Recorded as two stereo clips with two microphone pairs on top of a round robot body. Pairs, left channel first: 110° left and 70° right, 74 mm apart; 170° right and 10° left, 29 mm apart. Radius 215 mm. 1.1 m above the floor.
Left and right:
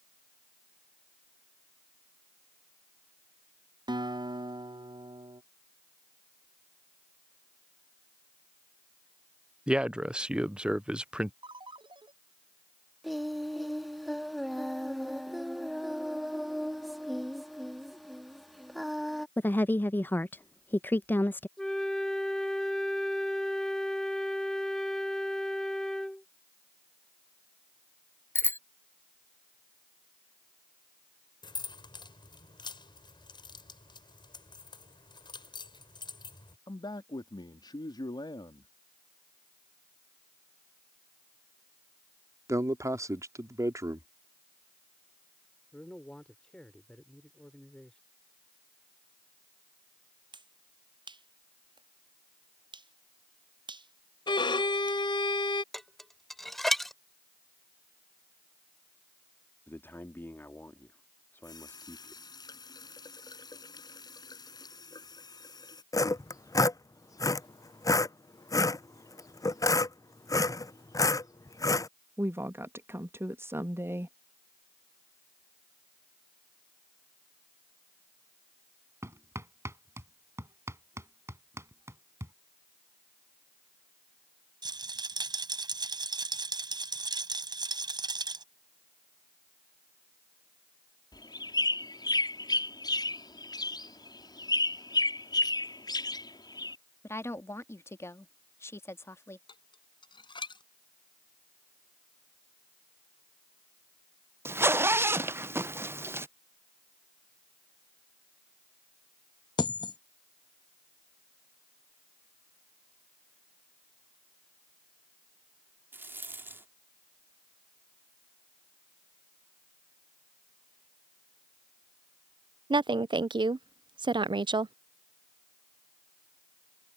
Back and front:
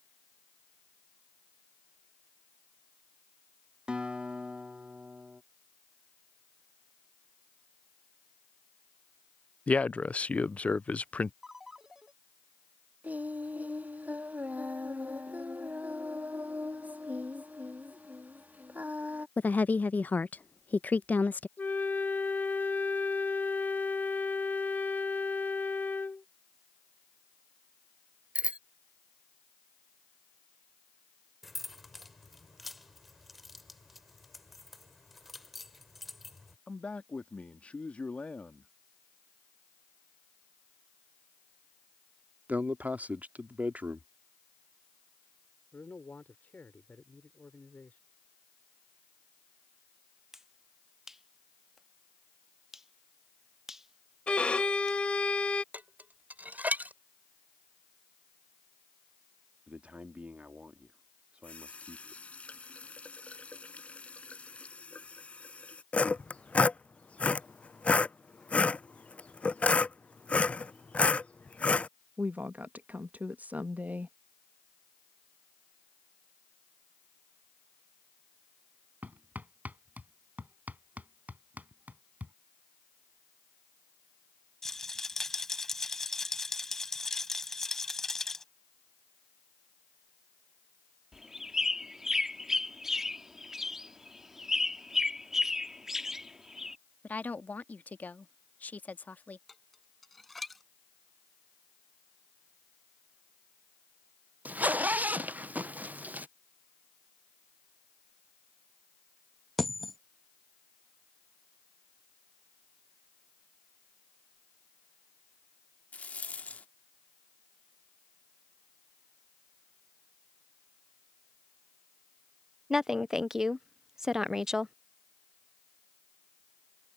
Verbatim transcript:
The address you observe is print. With a heavy, heavy heart, he creaked down the stairs. Come back with me and choose your land. Down the passage to the bedroom. There was no want of charity, but it needed organization. For the time being, I want you, so I must keep you. We've all got to come to it someday. But I don't want you to go, she said softly. Nothing, thank you, said Aunt Rachel.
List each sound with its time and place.
3.9 s a guitar: 50° right
9.7 s a man speaking: 145° right
11.4 s a ringtone: 70° right
13.0 s singing: 20° left
19.4 s a woman speaking: 175° left
21.6 s a flute: 165° right
28.4 s a bicycle bell: 50° left
31.4 s keys jangling: 90° left
36.7 s a man speaking: 145° left
42.5 s a man speaking: 20° right
45.7 s a man speaking: 170° right
50.3 s a finger snap: 70° right
54.3 s a violin: 135° left
55.7 s dishes clattering: 25° left
59.7 s a man speaking: 45° left
61.4 s a running tap: 145° left
65.9 s sawing: 150° left
72.2 s a woman speaking: 10° right
79.0 s hammering: 15° right
84.6 s a rattle: 100° right
91.1 s a bird: 80° left
97.0 s a woman speaking: 170° left
99.5 s dishes clattering: 100° left
104.5 s a zipper: 10° right
109.6 s a dropped coin: 95° left
115.9 s a rattle: 140° right
122.7 s a woman speaking: 70° right